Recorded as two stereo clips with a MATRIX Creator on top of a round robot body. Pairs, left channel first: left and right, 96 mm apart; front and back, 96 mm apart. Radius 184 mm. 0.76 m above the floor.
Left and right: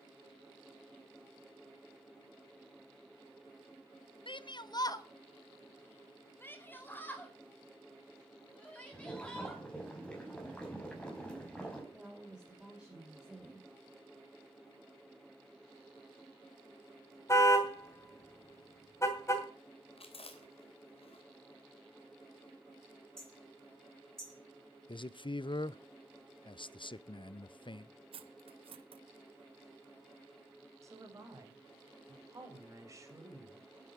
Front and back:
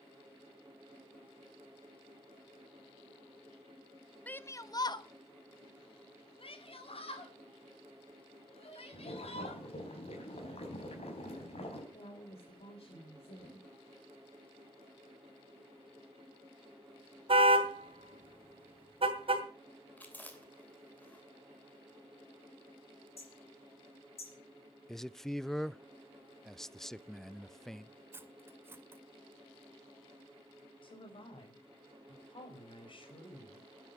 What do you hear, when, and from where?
4.3 s a shout: 75° left, 1.2 m; by 9.6 s 15° left, 8 m
8.9 s boiling: 10° left, 5.5 m
11.9 s a woman speaking: 10° right, 3 m
17.3 s a car horn: 155° left, 2.5 m
20.0 s chewing: 75° left, 3 m
23.2 s hammering: 5° left, 8 m
24.9 s a man speaking: 85° left, 0.6 m
28.1 s cutlery clinking: 115° right, 0.8 m
30.8 s a woman speaking: 30° right, 5 m